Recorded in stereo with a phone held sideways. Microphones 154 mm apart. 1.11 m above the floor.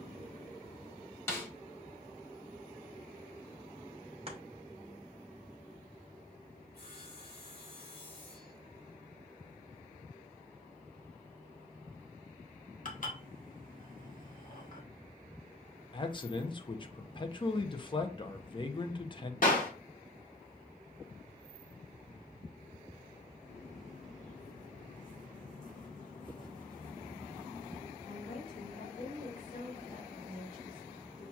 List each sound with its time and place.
1.3 s a snare drum: 15° left (ahead or behind), 0.9 m
4.3 s chopping: 40° right (ahead or behind), 0.7 m
6.7 s sawing: 80° left, 2 m
12.8 s dishes clattering: 60° left (ahead or behind), 1.1 m
15.9 s a man speaking: 30° left (ahead or behind), 0.6 m
19.4 s a clap: 60° left (ahead or behind), 1.4 m
23.5 s footsteps: 50° left (ahead or behind), 1.7 m; by 27.9 s 55° left (ahead or behind), 4 m
28.0 s a woman speaking: 65° left (ahead or behind), 2.5 m